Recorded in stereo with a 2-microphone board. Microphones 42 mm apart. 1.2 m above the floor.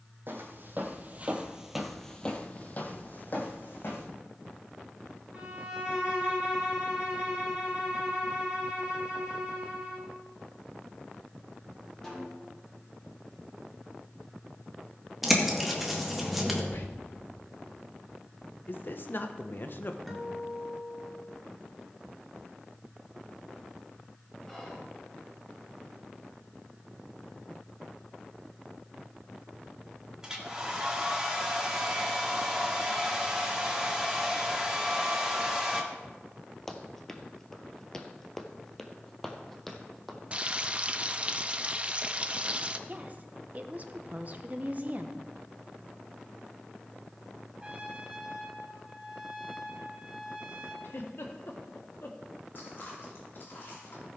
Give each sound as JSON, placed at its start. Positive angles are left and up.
{"t": 0.3, "sound": "footsteps", "side_deg": -55, "distance_m": 2.0}
{"t": 5.3, "sound": "a violin", "side_deg": -20, "distance_m": 3.5}
{"t": 12.0, "sound": "a snare drum", "side_deg": 15, "distance_m": 4.0}
{"t": 15.2, "sound": "a bird", "side_deg": -5, "distance_m": 1.7}
{"t": 16.7, "sound": "whispering", "side_deg": 65, "distance_m": 1.5}
{"t": 18.7, "sound": "a man speaking", "side_deg": 50, "distance_m": 1.0}
{"t": 20.1, "sound": "a guitar", "side_deg": 0, "distance_m": 1.9}
{"t": 24.5, "sound": "whispering", "side_deg": 10, "distance_m": 3.0}
{"t": 30.2, "sound": "a hair dryer", "side_deg": -15, "distance_m": 1.8}
{"t": 36.7, "sound": "running footsteps", "side_deg": 10, "distance_m": 1.4}
{"t": 40.3, "sound": "frying", "side_deg": -30, "distance_m": 0.6}
{"t": 42.9, "sound": "a woman speaking", "side_deg": -40, "distance_m": 1.0}
{"t": 47.6, "sound": "a trumpet", "side_deg": -25, "distance_m": 2.5}
{"t": 50.8, "sound": "a giggle", "side_deg": 65, "distance_m": 1.5}
{"t": 52.5, "sound": "chewing", "side_deg": 50, "distance_m": 3.5}